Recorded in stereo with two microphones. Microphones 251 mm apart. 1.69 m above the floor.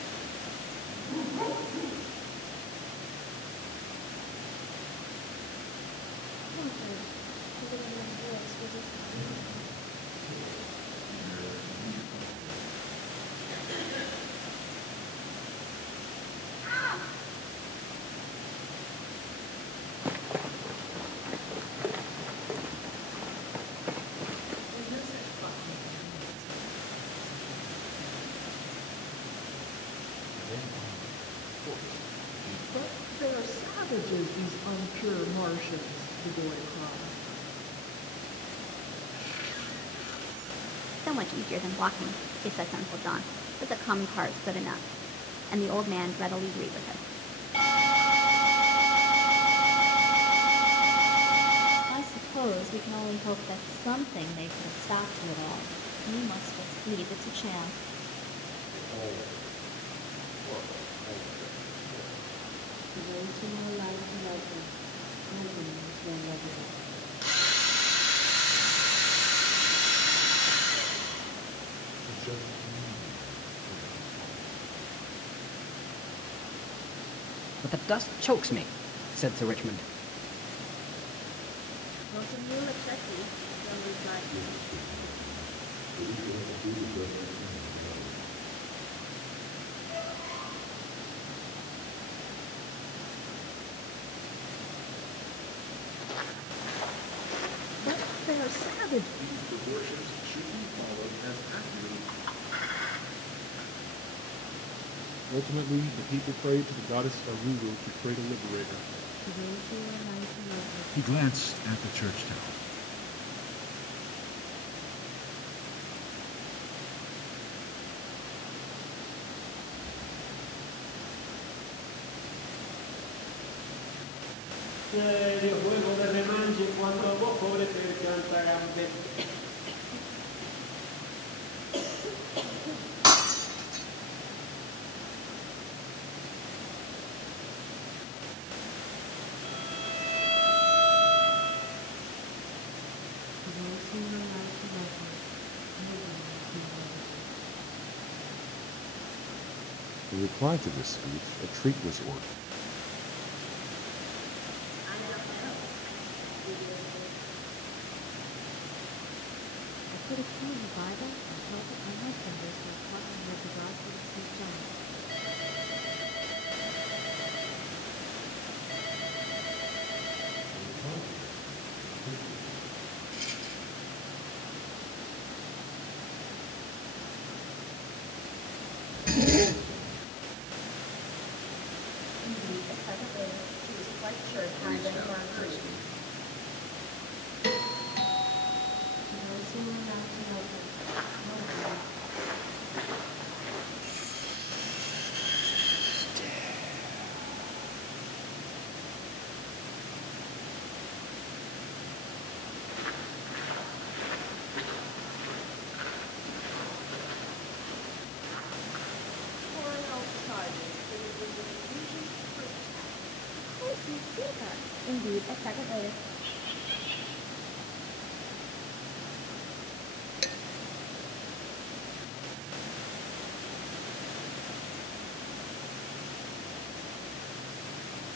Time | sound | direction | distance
0.9 | a dog barking | 5° left (ahead or behind) | 6 m
6.5 | a woman speaking | 45° left (ahead or behind) | 1.7 m
9.0 | a man speaking | 75° right (ahead or behind) | 9 m
13.5 | throat clearing | 40° right (ahead or behind) | 7 m
16.6 | a shout | 10° left (ahead or behind) | 5.5 m
20.0 | a rattle | 5° right (ahead or behind) | 0.7 m
24.7 | a woman speaking | 75° right (ahead or behind) | 5 m
30.4 | a man speaking | 10° right (ahead or behind) | 4.5 m
32.7 | a woman speaking | 70° left (ahead or behind) | 2 m
39.1 | a cupboard door | 70° left (ahead or behind) | 2 m
41.1 | a woman speaking | 5° right (ahead or behind) | 1.0 m
47.5 | an alarm | 25° left (ahead or behind) | 8.5 m
51.9 | a woman speaking | 25° left (ahead or behind) | 1.3 m
58.7 | a man speaking | 5° left (ahead or behind) | 4 m
63.0 | a woman speaking | 35° right (ahead or behind) | 2.5 m
67.2 | a drill | 80° right | 4 m
72.1 | a man speaking | 15° right (ahead or behind) | 5 m
77.6 | a man speaking | 5° left (ahead or behind) | 0.8 m
82.1 | a woman speaking | 60° left (ahead or behind) | 1.0 m
84.3 | a man speaking | 80° right | 5 m
89.9 | a squeak | 30° right (ahead or behind) | 8.5 m
96.0 | footsteps | 15° left (ahead or behind) | 2.5 m
97.8 | a woman speaking | 45° left (ahead or behind) | 1.0 m
99.2 | a man speaking | 85° right | 4 m
102.1 | a clink | 55° left (ahead or behind) | 2 m
105.3 | a man speaking | 30° right (ahead or behind) | 0.6 m
109.3 | a woman speaking | 50° left (ahead or behind) | 0.9 m
111.0 | a man speaking | 80° left | 0.7 m
119.7 | keys jangling | 80° right | 4.5 m
124.9 | laughter | 65° left (ahead or behind) | 1.7 m
129.2 | a cough | 25° right (ahead or behind) | 4.5 m
133.0 | breaking glass | 15° right (ahead or behind) | 1.3 m
139.4 | a violin | 25° right (ahead or behind) | 1.9 m
143.4 | a woman speaking | 65° right (ahead or behind) | 2.5 m
150.1 | a man speaking | 15° right (ahead or behind) | 0.7 m
154.8 | a woman speaking | 70° right (ahead or behind) | 5.5 m
159.9 | a woman speaking | 45° left (ahead or behind) | 0.8 m
165.1 | a ringtone | 40° right (ahead or behind) | 6 m
170.5 | a man speaking | 10° right (ahead or behind) | 7.5 m
173.1 | a rattle | 55° right (ahead or behind) | 4 m
178.9 | a zipper | 35° right (ahead or behind) | 1.1 m
182.2 | a woman speaking | 10° right (ahead or behind) | 4 m
184.6 | a man speaking | 85° right | 3.5 m
187.4 | a doorbell | 40° right (ahead or behind) | 2.5 m
189.1 | a woman speaking | 50° right (ahead or behind) | 4 m
190.8 | footsteps | 5° left (ahead or behind) | 4.5 m
193.8 | cutlery clinking | 40° right (ahead or behind) | 2.0 m
196.2 | whispering | 35° right (ahead or behind) | 0.6 m
202.7 | footsteps | 65° right (ahead or behind) | 5 m
209.5 | a woman speaking | centre (ahead or behind) | 5 m
213.4 | a woman speaking | centre (ahead or behind) | 0.9 m
214.9 | a woman speaking | 10° right (ahead or behind) | 1.4 m
216.2 | laughter | 80° right | 4 m
220.2 | dishes clattering | 40° right (ahead or behind) | 1.2 m